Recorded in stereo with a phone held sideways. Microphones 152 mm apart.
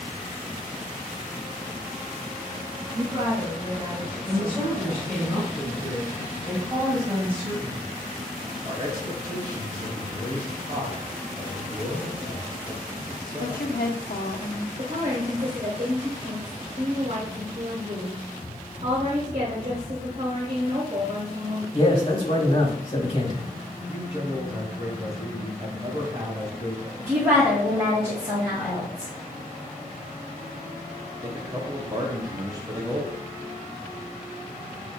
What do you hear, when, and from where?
2.8 s a woman speaking: 30° right (ahead or behind), 2.5 m
4.2 s a woman speaking: 5° left (ahead or behind), 2.5 m
8.7 s a man speaking: 30° right (ahead or behind), 1.3 m
13.4 s a woman speaking: 75° left (ahead or behind), 0.9 m
14.8 s a woman speaking: 45° right (ahead or behind), 1.4 m
21.7 s a man speaking: 35° left (ahead or behind), 1.5 m
23.9 s a man speaking: 30° right (ahead or behind), 1.2 m
27.0 s a woman speaking: 15° right (ahead or behind), 1.3 m
31.2 s a man speaking: 25° right (ahead or behind), 0.8 m